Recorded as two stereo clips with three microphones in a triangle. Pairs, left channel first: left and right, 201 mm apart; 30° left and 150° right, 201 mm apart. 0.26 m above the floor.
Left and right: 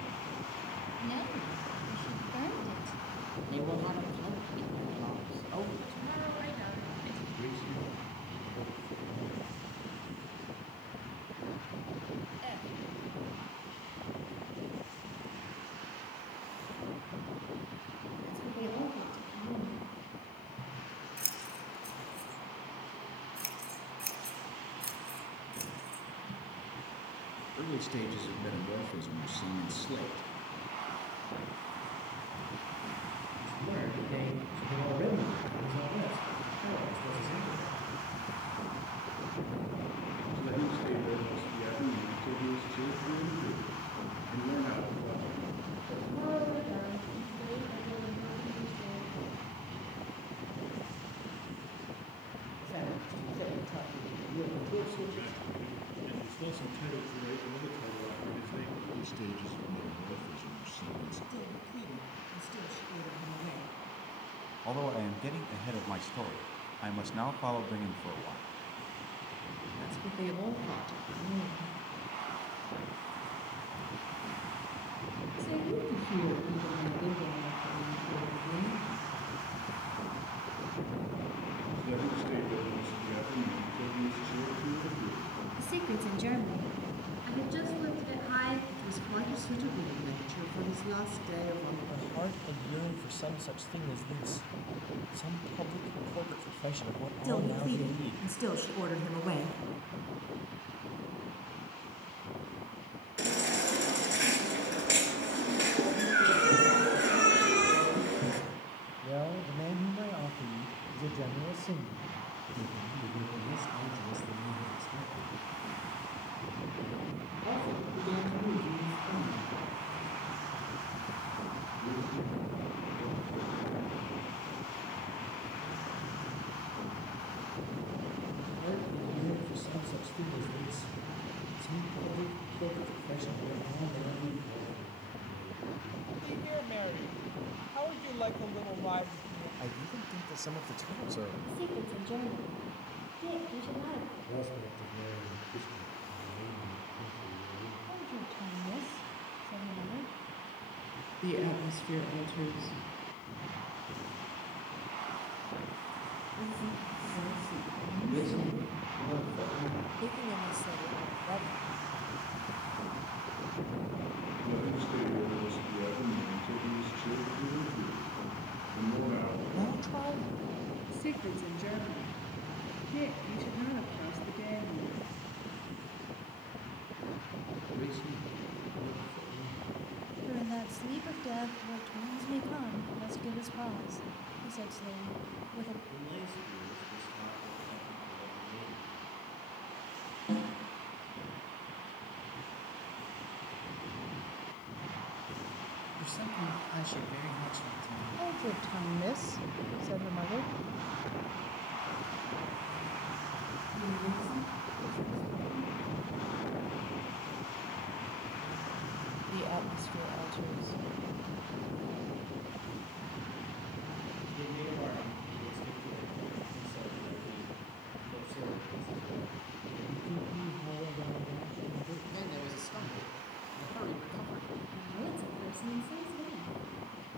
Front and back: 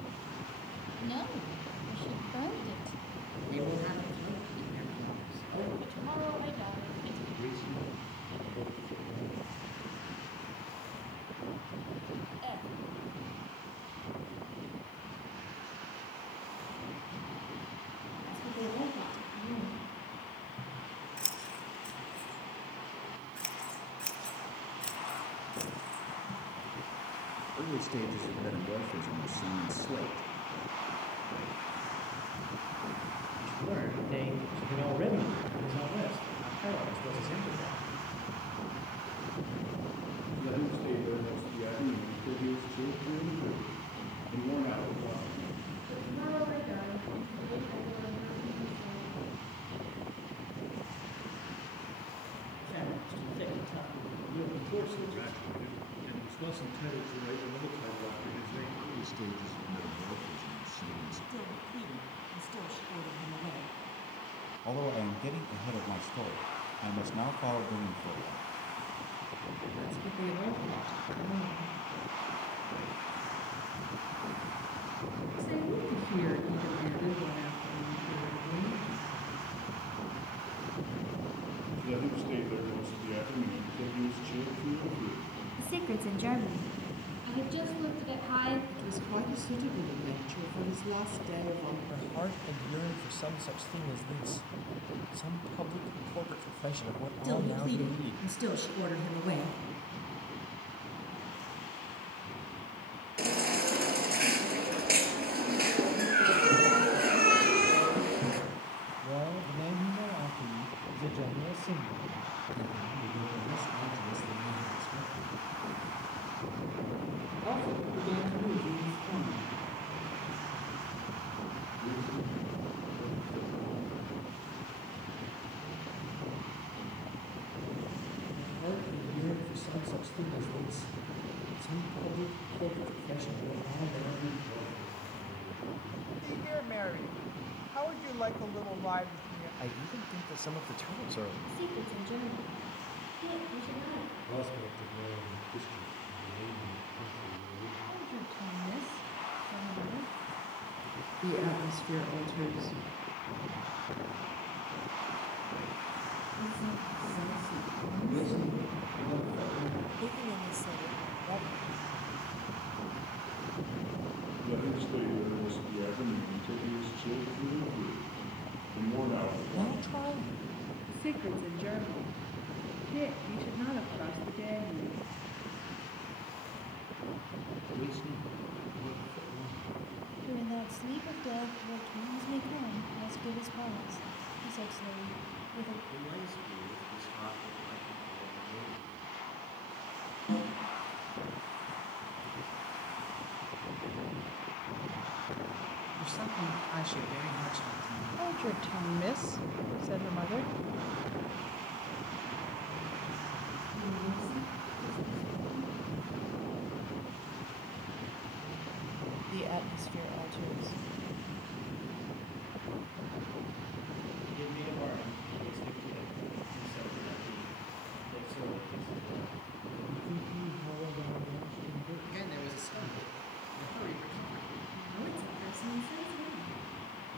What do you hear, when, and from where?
1.0 s a woman speaking: 80° left, 1.4 m
3.5 s a man speaking: 145° right, 2.5 m
5.8 s a woman speaking: 100° right, 2.5 m
7.4 s a man speaking: 65° left, 4 m
12.4 s a woman speaking: 105° right, 1.8 m
18.2 s a woman speaking: 50° left, 6.5 m
20.6 s scissors: 55° right, 3.5 m
27.6 s a man speaking: 105° left, 3.5 m
33.4 s a man speaking: 65° right, 6.5 m
40.4 s a man speaking: 80° left, 3.5 m
45.9 s a woman speaking: 155° right, 5.5 m
52.6 s a man speaking: 15° left, 5.5 m
54.5 s a man speaking: 55° left, 4.5 m
58.8 s a man speaking: 140° left, 3 m
61.3 s a man speaking: 85° left, 3 m
64.7 s a man speaking: 5° left, 1.3 m
69.8 s a woman speaking: straight ahead, 3 m
75.4 s a woman speaking: 30° left, 4.5 m
81.8 s a man speaking: 100° right, 6 m
85.6 s a woman speaking: 70° right, 2.5 m
87.3 s a woman speaking: 90° right, 4 m
88.7 s a woman speaking: 105° right, 2.5 m
91.9 s a man speaking: 65° left, 1.0 m
97.2 s a man speaking: 15° left, 3 m
103.2 s a baby crying: 110° right, 3.5 m
109.0 s a man speaking: 150° right, 1.1 m
112.5 s a man speaking: 140° right, 2.5 m
117.4 s a man speaking: 65° right, 8.5 m
121.8 s a man speaking: 60° left, 9 m
128.3 s a man speaking: 60° left, 7 m
134.4 s a man speaking: 110° right, 6.5 m
136.2 s a woman speaking: 85° left, 1.0 m
139.6 s a man speaking: 45° right, 1.0 m
141.4 s a woman speaking: 155° right, 6 m
144.3 s a man speaking: 55° left, 4.5 m
147.9 s a woman speaking: 140° right, 1.4 m
151.2 s a woman speaking: 140° left, 3 m
156.4 s a woman speaking: 20° left, 6.5 m
158.1 s a man speaking: straight ahead, 8 m
160.0 s a woman speaking: 135° right, 1.0 m
164.4 s a man speaking: 85° right, 8 m
169.5 s a woman speaking: 50° left, 1.4 m
170.9 s a woman speaking: 125° left, 4 m
177.8 s a man speaking: 85° left, 3.5 m
180.3 s a woman speaking: straight ahead, 1.4 m
185.9 s a man speaking: 40° right, 4 m
190.3 s a snare drum: 25° left, 9 m
196.0 s a man speaking: 125° left, 2.5 m
198.2 s a woman speaking: 70° right, 0.9 m
203.8 s a woman speaking: 140° right, 7.5 m
209.3 s a woman speaking: 125° right, 1.1 m
214.4 s a man speaking: 15° right, 7.5 m
219.7 s a man speaking: 165° left, 4 m
222.1 s a man speaking: 25° left, 2 m
224.7 s a woman speaking: 155° right, 4 m